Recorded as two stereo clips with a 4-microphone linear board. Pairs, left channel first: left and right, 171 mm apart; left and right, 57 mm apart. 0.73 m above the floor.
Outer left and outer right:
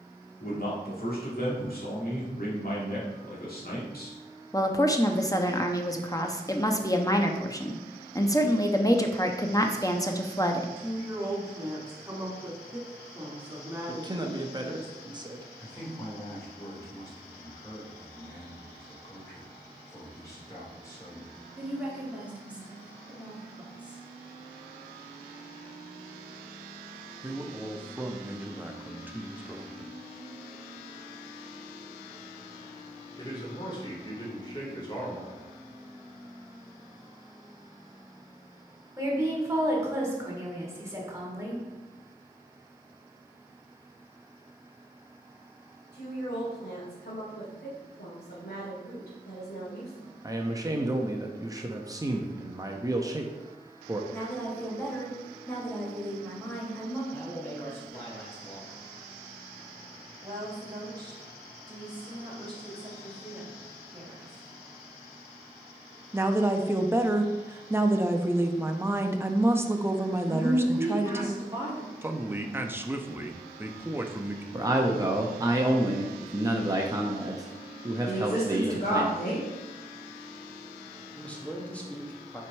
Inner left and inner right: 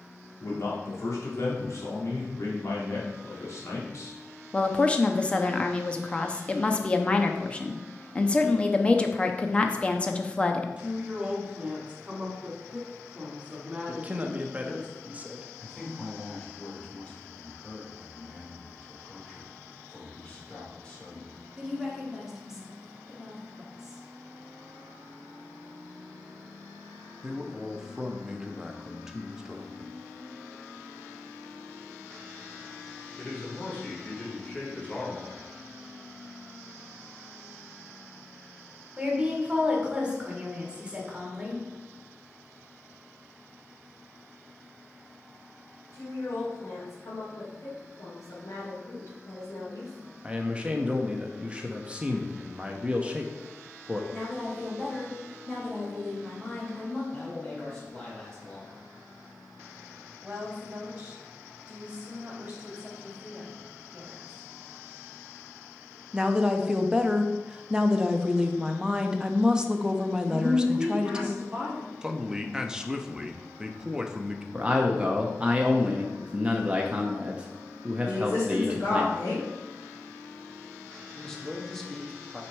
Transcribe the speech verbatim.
Would not the first of them who saw me wring my neck like a snipe's? While a portion of the Southern army was across, it must be a minor portion, and certainly the major part could not span such a flood. Two-year-old plants come up with thick clumps of mad. It cannot be better, he said. I think my last words must have been heard by the man who was approaching, for he stopped suddenly. But you recognized him, son, the one who was. They were all from Major Rackham, too, Mister Oldman. It is a mercy he didn't shake his arm off. We are being followed close, Cornelius, he said calmly. Two-year-old plants come up with thick clumps of matted root that is now useless. I am ashamed only that you should have seen me in my real shape, for... Now that I feel better, now that I relieve my mind, I'm not... That will make our supply last long. Well, Philip, do you still not wish to accept your freedom? Now that I feel better, now that I've relieved my mind, I must look over my letters and try to take... Suddenly and swiftly, they poured from the... For I will go, I only, none of thy comrades, who have helped thee to plan. We must learn to speak by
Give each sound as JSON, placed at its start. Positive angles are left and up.
{"t": 0.4, "sound": "a man speaking", "side_deg": 60, "distance_m": 2.0}
{"t": 4.5, "sound": "a woman speaking", "side_deg": 20, "distance_m": 0.6}
{"t": 10.8, "sound": "a woman speaking", "side_deg": -15, "distance_m": 2.0}
{"t": 13.9, "sound": "a man speaking", "side_deg": -25, "distance_m": 0.8}
{"t": 15.6, "sound": "a man speaking", "side_deg": 20, "distance_m": 3.0}
{"t": 21.6, "sound": "a woman speaking", "side_deg": -10, "distance_m": 1.8}
{"t": 27.2, "sound": "a man speaking", "side_deg": -10, "distance_m": 0.7}
{"t": 33.2, "sound": "a man speaking", "side_deg": 25, "distance_m": 2.0}
{"t": 39.0, "sound": "a woman speaking", "side_deg": -15, "distance_m": 1.9}
{"t": 45.9, "sound": "a woman speaking", "side_deg": 65, "distance_m": 3.0}
{"t": 50.2, "sound": "a man speaking", "side_deg": -20, "distance_m": 0.6}
{"t": 54.1, "sound": "a woman speaking", "side_deg": 10, "distance_m": 2.5}
{"t": 57.1, "sound": "a man speaking", "side_deg": 15, "distance_m": 3.5}
{"t": 60.2, "sound": "a woman speaking", "side_deg": -25, "distance_m": 2.5}
{"t": 66.1, "sound": "a woman speaking", "side_deg": -15, "distance_m": 0.6}
{"t": 70.3, "sound": "a woman speaking", "side_deg": -25, "distance_m": 1.6}
{"t": 72.0, "sound": "a man speaking", "side_deg": -10, "distance_m": 0.6}
{"t": 74.5, "sound": "a man speaking", "side_deg": -20, "distance_m": 0.7}
{"t": 78.0, "sound": "a woman speaking", "side_deg": 60, "distance_m": 3.0}
{"t": 81.2, "sound": "a man speaking", "side_deg": 10, "distance_m": 1.1}